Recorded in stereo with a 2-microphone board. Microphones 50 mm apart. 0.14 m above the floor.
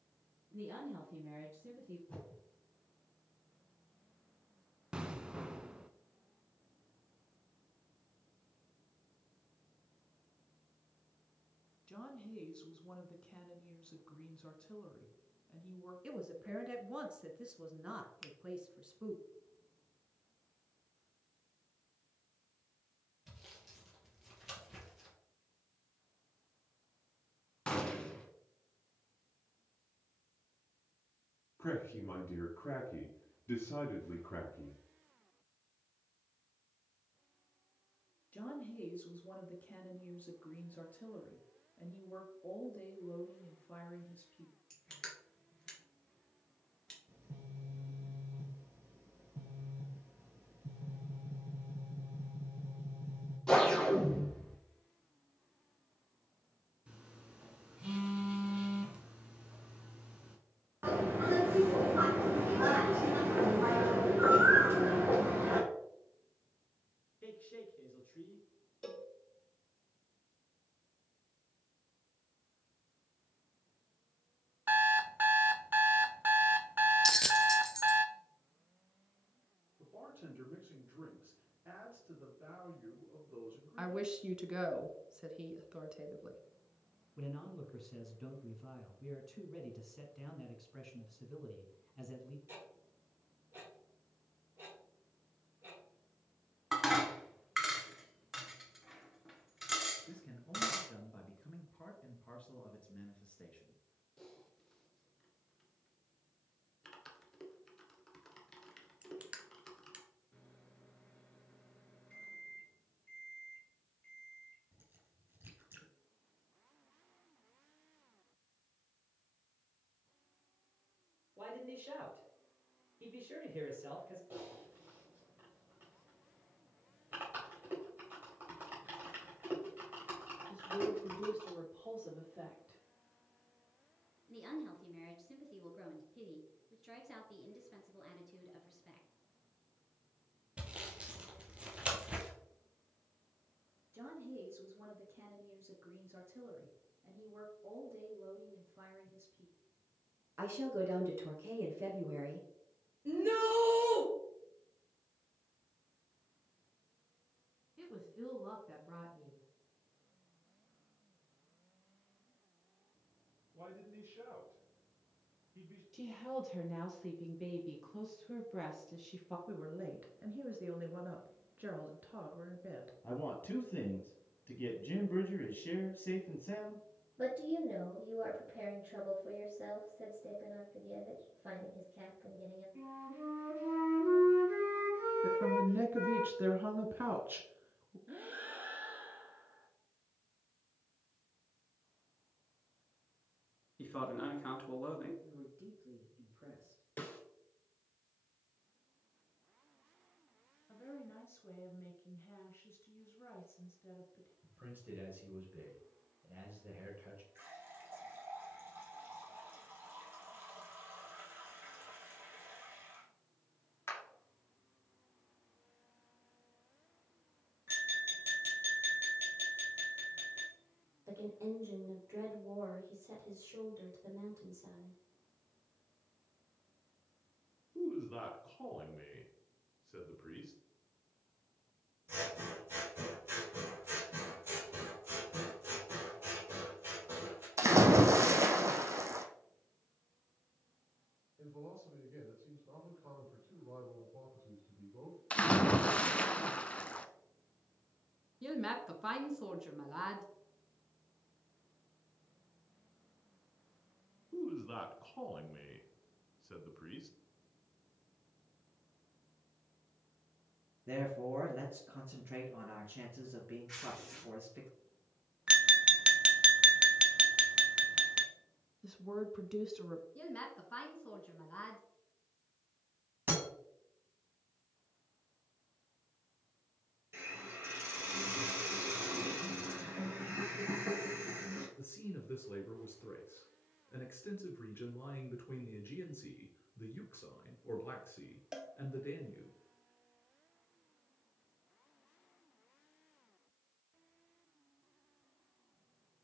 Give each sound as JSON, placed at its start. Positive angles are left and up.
{"t": 0.5, "sound": "a woman speaking", "side_deg": -55, "distance_m": 3.0}
{"t": 2.1, "sound": "a whoosh", "side_deg": 25, "distance_m": 3.0}
{"t": 4.9, "sound": "an explosion", "side_deg": -20, "distance_m": 0.7}
{"t": 11.9, "sound": "a woman speaking", "side_deg": 20, "distance_m": 1.5}
{"t": 16.0, "sound": "a woman speaking", "side_deg": -20, "distance_m": 1.3}
{"t": 18.2, "sound": "a finger snap", "side_deg": 0, "distance_m": 0.8}
{"t": 23.3, "sound": "sawing", "side_deg": -5, "distance_m": 3.0}
{"t": 27.7, "sound": "a gunshot", "side_deg": 20, "distance_m": 1.4}
{"t": 31.6, "sound": "a man speaking", "side_deg": 45, "distance_m": 1.9}
{"t": 38.3, "sound": "a woman speaking", "side_deg": 30, "distance_m": 2.0}
{"t": 44.7, "sound": "crushing", "side_deg": 10, "distance_m": 2.5}
{"t": 47.1, "sound": "a phone buzzing", "side_deg": -60, "distance_m": 3.0}
{"t": 53.5, "sound": "a whoosh", "side_deg": 10, "distance_m": 2.0}
{"t": 56.9, "sound": "a phone buzzing", "side_deg": -25, "distance_m": 1.9}
{"t": 60.8, "sound": "a bird", "side_deg": -50, "distance_m": 2.5}
{"t": 67.2, "sound": "a man speaking", "side_deg": 30, "distance_m": 2.5}
{"t": 68.8, "sound": "a cowbell", "side_deg": 10, "distance_m": 0.6}
{"t": 74.7, "sound": "an alarm clock", "side_deg": -40, "distance_m": 0.6}
{"t": 77.0, "sound": "a bell", "side_deg": 10, "distance_m": 0.6}
{"t": 79.8, "sound": "a man speaking", "side_deg": -40, "distance_m": 4.0}
{"t": 83.8, "sound": "a woman speaking", "side_deg": -15, "distance_m": 1.1}
{"t": 87.2, "sound": "a man speaking", "side_deg": 5, "distance_m": 1.5}
{"t": 92.5, "sound": "ticking", "side_deg": -50, "distance_m": 4.5}
{"t": 96.7, "sound": "dishes clattering", "side_deg": -5, "distance_m": 1.4}
{"t": 100.1, "sound": "a man speaking", "side_deg": 25, "distance_m": 1.9}
{"t": 104.2, "sound": "typing on a keyboard", "side_deg": 10, "distance_m": 1.6}
{"t": 109.0, "sound": "crushing", "side_deg": -25, "distance_m": 1.1}
{"t": 110.3, "sound": "a microwave", "side_deg": 20, "distance_m": 2.0}
{"t": 114.7, "sound": "a crack", "side_deg": -50, "distance_m": 4.5}
{"t": 121.4, "sound": "a man speaking", "side_deg": -40, "distance_m": 3.0}
{"t": 124.3, "sound": "typing on a keyboard", "side_deg": -40, "distance_m": 4.0}
{"t": 130.5, "sound": "a woman speaking", "side_deg": -30, "distance_m": 4.0}
{"t": 134.3, "sound": "a woman speaking", "side_deg": -5, "distance_m": 2.5}
{"t": 140.6, "sound": "sawing", "side_deg": -25, "distance_m": 1.9}
{"t": 143.9, "sound": "a woman speaking", "side_deg": -55, "distance_m": 2.5}
{"t": 150.4, "sound": "a woman speaking", "side_deg": -60, "distance_m": 3.0}
{"t": 153.1, "sound": "a shout", "side_deg": -50, "distance_m": 3.5}
{"t": 157.8, "sound": "a woman speaking", "side_deg": -10, "distance_m": 1.5}
{"t": 163.5, "sound": "a man speaking", "side_deg": -60, "distance_m": 3.5}
{"t": 165.9, "sound": "a woman speaking", "side_deg": -5, "distance_m": 3.0}
{"t": 169.5, "sound": "a woman speaking", "side_deg": -35, "distance_m": 1.8}
{"t": 173.0, "sound": "a man speaking", "side_deg": 40, "distance_m": 2.5}
{"t": 177.2, "sound": "a woman speaking", "side_deg": -40, "distance_m": 3.5}
{"t": 182.8, "sound": "a flute", "side_deg": -45, "distance_m": 3.0}
{"t": 185.2, "sound": "a woman speaking", "side_deg": -45, "distance_m": 1.6}
{"t": 188.1, "sound": "breathing", "side_deg": -35, "distance_m": 1.1}
{"t": 193.8, "sound": "a man speaking", "side_deg": 30, "distance_m": 2.0}
{"t": 195.2, "sound": "a woman speaking", "side_deg": -60, "distance_m": 3.5}
{"t": 197.0, "sound": "a snare drum", "side_deg": 40, "distance_m": 1.4}
{"t": 200.7, "sound": "a woman speaking", "side_deg": 55, "distance_m": 2.5}
{"t": 204.4, "sound": "a man speaking", "side_deg": -40, "distance_m": 3.5}
{"t": 207.3, "sound": "a running tap", "side_deg": -50, "distance_m": 2.5}
{"t": 213.9, "sound": "a clap", "side_deg": 55, "distance_m": 1.9}
{"t": 217.7, "sound": "tapping", "side_deg": -45, "distance_m": 3.0}
{"t": 221.1, "sound": "a woman speaking", "side_deg": -70, "distance_m": 3.5}
{"t": 227.8, "sound": "a man speaking", "side_deg": 10, "distance_m": 2.5}
{"t": 232.1, "sound": "scissors", "side_deg": -55, "distance_m": 4.5}
{"t": 237.6, "sound": "a splash", "side_deg": -70, "distance_m": 1.0}
{"t": 241.4, "sound": "a man speaking", "side_deg": -60, "distance_m": 4.0}
{"t": 245.3, "sound": "a splash", "side_deg": 25, "distance_m": 0.6}
{"t": 248.4, "sound": "a woman speaking", "side_deg": -10, "distance_m": 1.4}
{"t": 254.3, "sound": "a man speaking", "side_deg": 0, "distance_m": 1.3}
{"t": 260.9, "sound": "a man speaking", "side_deg": -45, "distance_m": 2.5}
{"t": 263.7, "sound": "tearing paper", "side_deg": 0, "distance_m": 3.5}
{"t": 265.5, "sound": "tapping", "side_deg": -20, "distance_m": 0.7}
{"t": 268.8, "sound": "a woman speaking", "side_deg": -10, "distance_m": 1.1}
{"t": 270.1, "sound": "a woman speaking", "side_deg": 25, "distance_m": 1.9}
{"t": 273.3, "sound": "breaking glass", "side_deg": -45, "distance_m": 4.5}
{"t": 277.1, "sound": "a hiss", "side_deg": -55, "distance_m": 3.0}
{"t": 281.8, "sound": "a man speaking", "side_deg": 50, "distance_m": 2.0}
{"t": 288.5, "sound": "a cowbell", "side_deg": -10, "distance_m": 0.9}